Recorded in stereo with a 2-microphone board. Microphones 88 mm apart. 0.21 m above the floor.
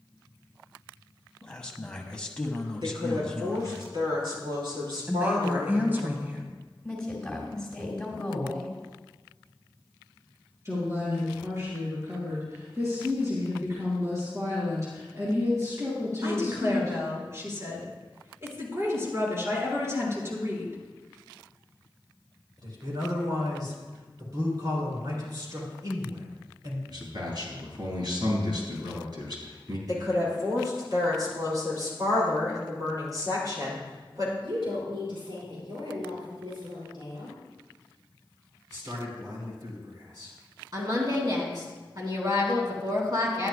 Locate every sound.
1.4 s a man speaking: 10° left (ahead or behind), 1.0 m
2.8 s a woman speaking: 60° right (ahead or behind), 4 m
5.1 s a woman speaking: 20° right (ahead or behind), 1.0 m
6.8 s a woman speaking: 10° left (ahead or behind), 2.0 m
10.7 s a woman speaking: 35° right (ahead or behind), 3 m
16.2 s a woman speaking: 30° right (ahead or behind), 3 m
22.6 s a man speaking: 50° right (ahead or behind), 3.5 m
26.9 s a man speaking: 60° right (ahead or behind), 3 m
29.9 s a woman speaking: 45° right (ahead or behind), 4.5 m
34.4 s a woman speaking: 75° right (ahead or behind), 4.5 m
38.7 s a man speaking: 45° right (ahead or behind), 2.5 m
40.7 s a woman speaking: 50° right (ahead or behind), 2 m